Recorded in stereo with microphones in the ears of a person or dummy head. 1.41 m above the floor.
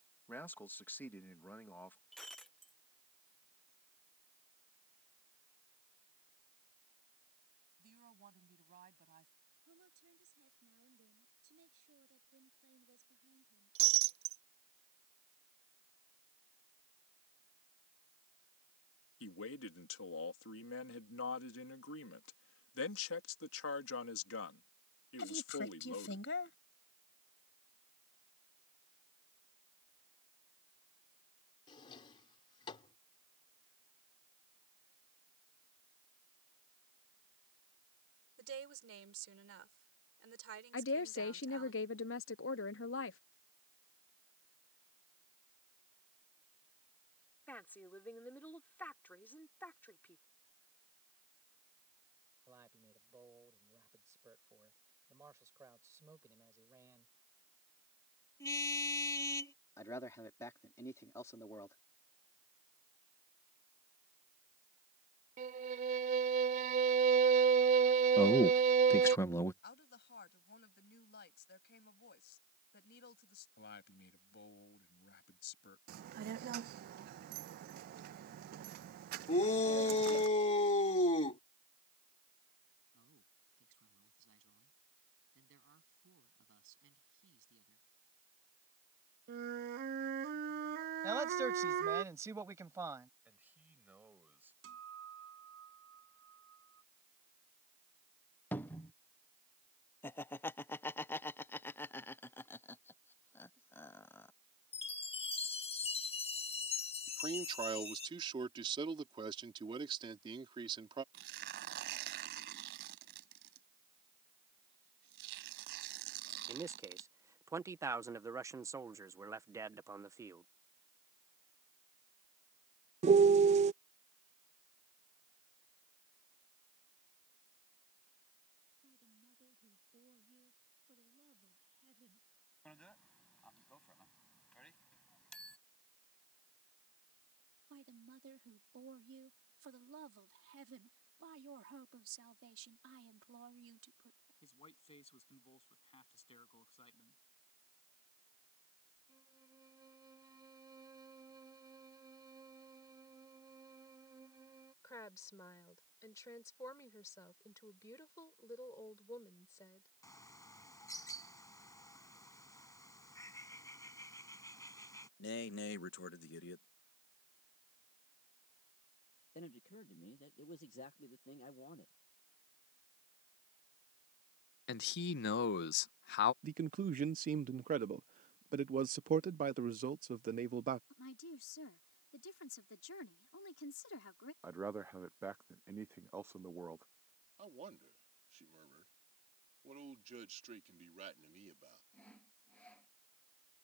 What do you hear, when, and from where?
0.3 s a man speaking: 10° left (ahead or behind)
2.1 s breaking glass: centre (ahead or behind)
7.8 s a woman speaking: 50° right (ahead or behind)
9.7 s a woman speaking: 80° right
13.8 s breaking glass: 35° right (ahead or behind)
19.2 s a man speaking: 85° left
25.2 s a woman speaking: 70° left (ahead or behind)
31.7 s a drawer: 30° left (ahead or behind)
38.4 s a woman speaking: 85° right
40.7 s a woman speaking: 65° left (ahead or behind)
47.5 s a woman speaking: 10° left (ahead or behind)
52.5 s a man speaking: 15° right (ahead or behind)
58.4 s a car horn: 15° left (ahead or behind)
59.8 s a man speaking: 20° left (ahead or behind)
65.4 s a violin: 45° right (ahead or behind)
68.2 s a man speaking: 15° left (ahead or behind)
69.6 s a woman speaking: 60° left (ahead or behind)
73.6 s a man speaking: 65° left (ahead or behind)
75.9 s a child speaking: 55° right (ahead or behind)
79.3 s a shout: 40° left (ahead or behind)
82.9 s a man speaking: 75° right (ahead or behind)
89.3 s a flute: 60° right (ahead or behind)
91.0 s a man speaking: 15° right (ahead or behind)
93.2 s a man speaking: 10° right (ahead or behind)
94.6 s a guitar: 75° right (ahead or behind)
98.5 s a cupboard door: 10° left (ahead or behind)
100.0 s laughter: 10° left (ahead or behind)
104.7 s a chime: 30° left (ahead or behind)
107.1 s a man speaking: 25° right (ahead or behind)
111.1 s tearing paper: 65° right (ahead or behind)
116.5 s a man speaking: 15° right (ahead or behind)
123.0 s a piano: 30° right (ahead or behind)
128.8 s a woman speaking: 40° right (ahead or behind)
132.7 s a bicycle bell: 5° left (ahead or behind)
137.7 s a woman speaking: 80° right
144.4 s a man speaking: 35° left (ahead or behind)
149.1 s a violin: 15° right (ahead or behind)
154.8 s a woman speaking: 20° left (ahead or behind)
160.0 s a bird: 20° left (ahead or behind)
165.2 s a man speaking: 60° left (ahead or behind)
169.3 s a man speaking: 40° left (ahead or behind)
174.7 s a man speaking: 65° left (ahead or behind)
176.4 s a man speaking: 40° right (ahead or behind)
180.9 s a woman speaking: 85° left
184.4 s a man speaking: 15° right (ahead or behind)
187.4 s a man speaking: 40° right (ahead or behind)
191.9 s sawing: 5° left (ahead or behind)